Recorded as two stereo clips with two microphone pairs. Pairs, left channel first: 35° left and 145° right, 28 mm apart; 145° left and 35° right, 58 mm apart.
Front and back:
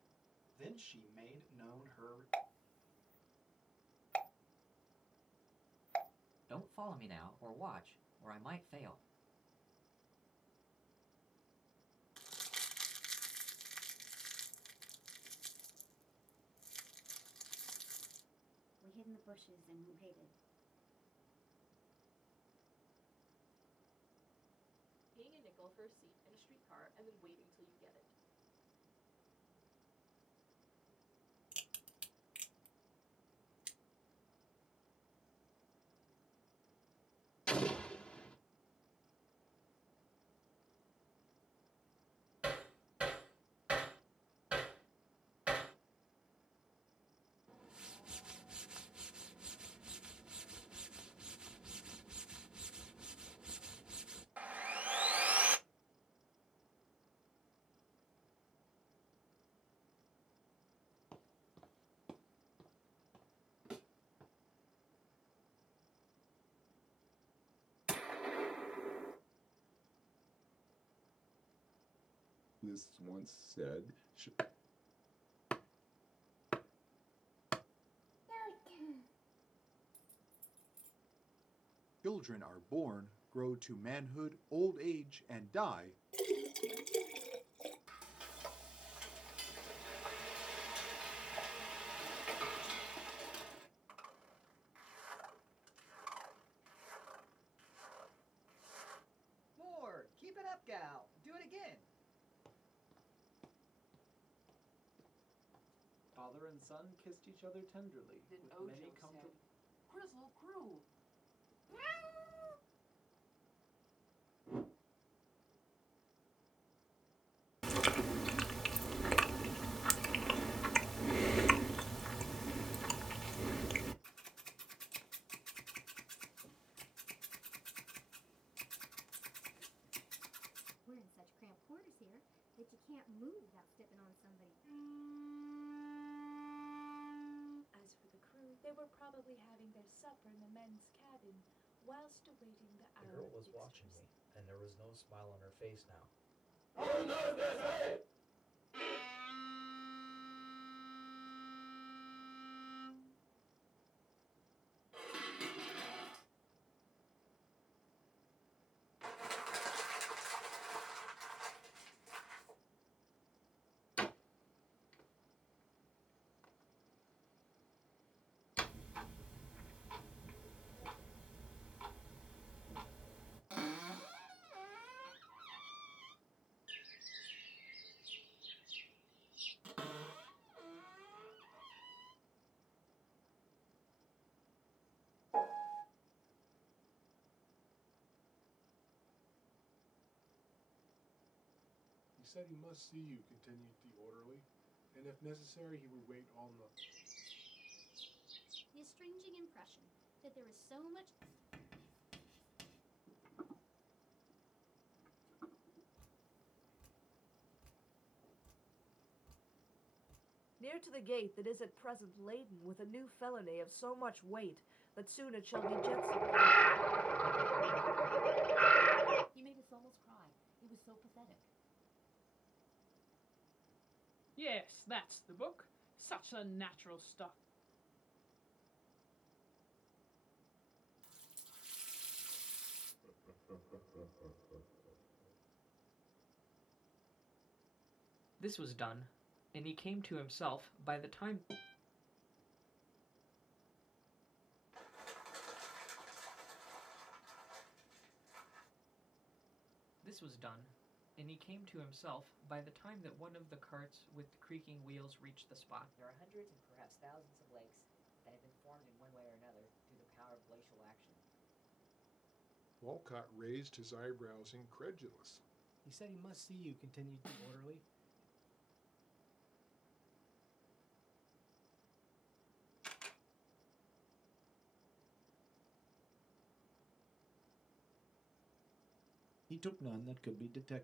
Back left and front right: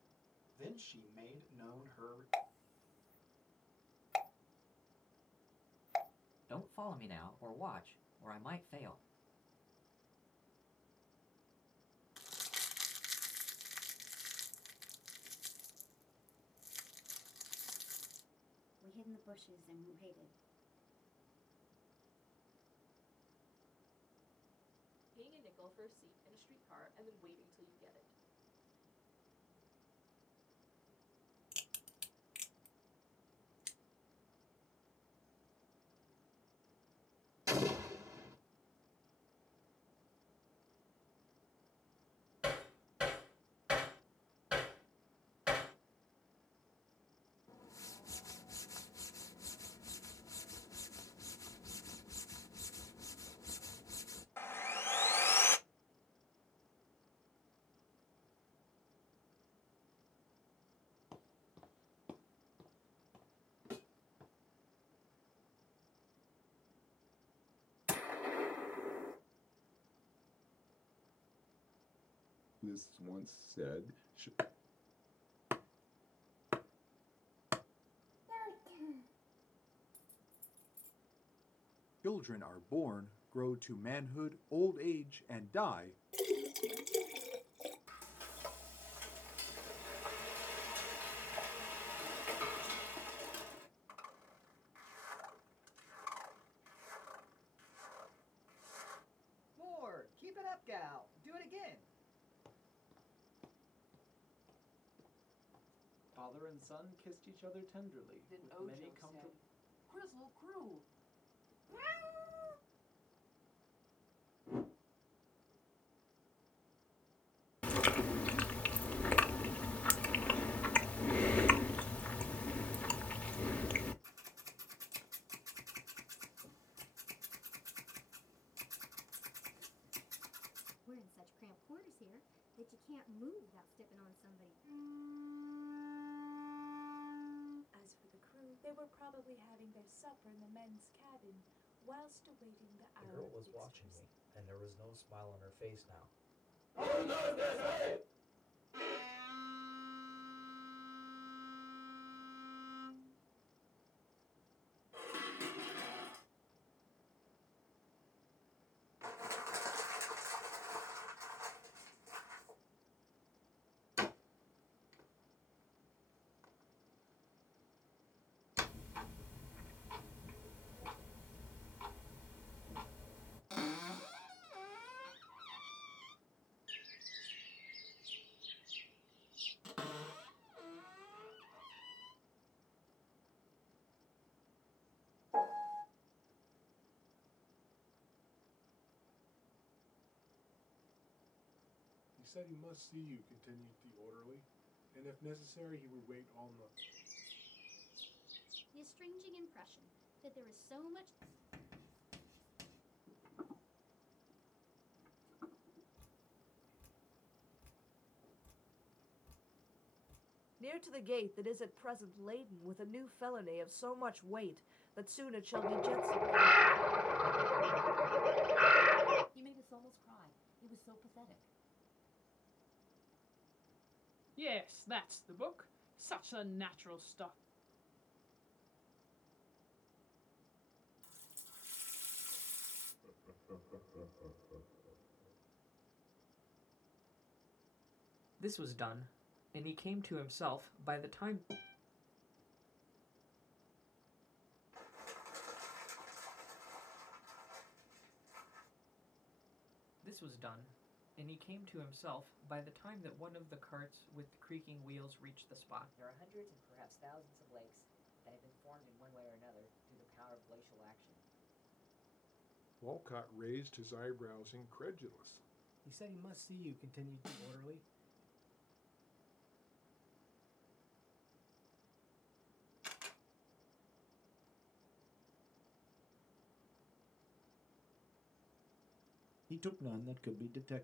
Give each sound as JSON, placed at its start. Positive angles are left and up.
{"t": 0.5, "sound": "a man speaking", "azimuth_deg": -80, "distance_m": 3.5}
{"t": 2.3, "sound": "a pop", "azimuth_deg": 45, "distance_m": 0.8}
{"t": 6.5, "sound": "a man speaking", "azimuth_deg": -170, "distance_m": 1.1}
{"t": 12.2, "sound": "crumpling", "azimuth_deg": 45, "distance_m": 0.7}
{"t": 18.8, "sound": "a woman speaking", "azimuth_deg": -115, "distance_m": 2.5}
{"t": 25.1, "sound": "a woman speaking", "azimuth_deg": -105, "distance_m": 3.0}
{"t": 31.5, "sound": "a crack", "azimuth_deg": -110, "distance_m": 1.2}
{"t": 37.5, "sound": "an explosion", "azimuth_deg": -15, "distance_m": 1.1}
{"t": 42.4, "sound": "hammering", "azimuth_deg": -100, "distance_m": 4.0}
{"t": 47.5, "sound": "a whoosh", "azimuth_deg": 160, "distance_m": 0.5}
{"t": 54.4, "sound": "sawing", "azimuth_deg": -165, "distance_m": 0.5}
{"t": 61.1, "sound": "footsteps", "azimuth_deg": 40, "distance_m": 1.1}
{"t": 63.7, "sound": "a thud", "azimuth_deg": -80, "distance_m": 3.0}
{"t": 67.9, "sound": "a gunshot", "azimuth_deg": -95, "distance_m": 3.5}
{"t": 72.6, "sound": "a man speaking", "azimuth_deg": -90, "distance_m": 0.9}
{"t": 74.4, "sound": "chopping", "azimuth_deg": 5, "distance_m": 0.6}
{"t": 78.3, "sound": "a child speaking", "azimuth_deg": -30, "distance_m": 1.0}
{"t": 79.9, "sound": "keys jangling", "azimuth_deg": -75, "distance_m": 2.5}
{"t": 82.0, "sound": "a man speaking", "azimuth_deg": 175, "distance_m": 0.6}
{"t": 86.1, "sound": "a splash", "azimuth_deg": 35, "distance_m": 0.6}
{"t": 87.9, "sound": "frying", "azimuth_deg": -85, "distance_m": 1.5}
{"t": 93.9, "sound": "a zipper", "azimuth_deg": -90, "distance_m": 3.5}
{"t": 99.6, "sound": "a woman speaking", "azimuth_deg": -90, "distance_m": 1.5}
{"t": 102.5, "sound": "footsteps", "azimuth_deg": 75, "distance_m": 0.8}
{"t": 106.2, "sound": "a man speaking", "azimuth_deg": -105, "distance_m": 2.0}
{"t": 108.3, "sound": "a woman speaking", "azimuth_deg": -100, "distance_m": 2.5}
{"t": 111.7, "sound": "a cat meowing", "azimuth_deg": -35, "distance_m": 0.9}
{"t": 114.5, "sound": "a whoosh", "azimuth_deg": -100, "distance_m": 3.0}
{"t": 117.6, "sound": "chewing", "azimuth_deg": 105, "distance_m": 0.7}
{"t": 124.0, "sound": "scissors", "azimuth_deg": -35, "distance_m": 1.2}
{"t": 130.9, "sound": "a woman speaking", "azimuth_deg": -120, "distance_m": 2.0}
{"t": 134.6, "sound": "a flute", "azimuth_deg": -50, "distance_m": 0.6}
{"t": 137.7, "sound": "a woman speaking", "azimuth_deg": 0, "distance_m": 1.4}
{"t": 143.0, "sound": "a man speaking", "azimuth_deg": -80, "distance_m": 4.5}
{"t": 146.8, "sound": "a shout", "azimuth_deg": -75, "distance_m": 3.0}
{"t": 148.7, "sound": "a violin", "azimuth_deg": -30, "distance_m": 1.1}
{"t": 154.9, "sound": "dishes clattering", "azimuth_deg": -80, "distance_m": 1.0}
{"t": 159.0, "sound": "crushing", "azimuth_deg": -60, "distance_m": 1.1}
{"t": 164.0, "sound": "a door slam", "azimuth_deg": 0, "distance_m": 1.1}
{"t": 168.6, "sound": "ticking", "azimuth_deg": -95, "distance_m": 2.5}
{"t": 173.5, "sound": "a cupboard door", "azimuth_deg": -135, "distance_m": 1.3}
{"t": 176.7, "sound": "a bird", "azimuth_deg": -145, "distance_m": 1.1}
{"t": 179.6, "sound": "a cupboard door", "azimuth_deg": -110, "distance_m": 2.5}
{"t": 185.3, "sound": "a piano", "azimuth_deg": -70, "distance_m": 2.0}
{"t": 192.2, "sound": "a man speaking", "azimuth_deg": -95, "distance_m": 2.0}
{"t": 196.8, "sound": "a bird", "azimuth_deg": 175, "distance_m": 0.7}
{"t": 198.7, "sound": "a woman speaking", "azimuth_deg": -95, "distance_m": 0.9}
{"t": 201.2, "sound": "writing", "azimuth_deg": -55, "distance_m": 1.9}
{"t": 203.1, "sound": "footsteps", "azimuth_deg": -80, "distance_m": 3.5}
{"t": 206.0, "sound": "dripping", "azimuth_deg": -95, "distance_m": 2.0}
{"t": 210.6, "sound": "a woman speaking", "azimuth_deg": 30, "distance_m": 0.7}
{"t": 215.5, "sound": "a bird", "azimuth_deg": 25, "distance_m": 0.7}
{"t": 219.3, "sound": "a woman speaking", "azimuth_deg": -135, "distance_m": 1.1}
{"t": 224.4, "sound": "a woman speaking", "azimuth_deg": 25, "distance_m": 0.9}
{"t": 231.0, "sound": "a running tap", "azimuth_deg": -80, "distance_m": 0.9}
{"t": 233.0, "sound": "laughter", "azimuth_deg": -85, "distance_m": 2.0}
{"t": 238.4, "sound": "a man speaking", "azimuth_deg": -5, "distance_m": 0.9}
{"t": 241.5, "sound": "a guitar", "azimuth_deg": -25, "distance_m": 1.2}
{"t": 244.7, "sound": "crushing", "azimuth_deg": -70, "distance_m": 1.7}
{"t": 250.0, "sound": "a man speaking", "azimuth_deg": -85, "distance_m": 1.2}
{"t": 256.0, "sound": "a man speaking", "azimuth_deg": -95, "distance_m": 3.5}
{"t": 262.8, "sound": "a man speaking", "azimuth_deg": 135, "distance_m": 0.7}
{"t": 265.9, "sound": "a man speaking", "azimuth_deg": -70, "distance_m": 0.9}
{"t": 267.2, "sound": "a snare drum", "azimuth_deg": 45, "distance_m": 0.7}
{"t": 272.8, "sound": "a camera shutter", "azimuth_deg": 15, "distance_m": 1.1}
{"t": 279.5, "sound": "a man speaking", "azimuth_deg": -40, "distance_m": 1.0}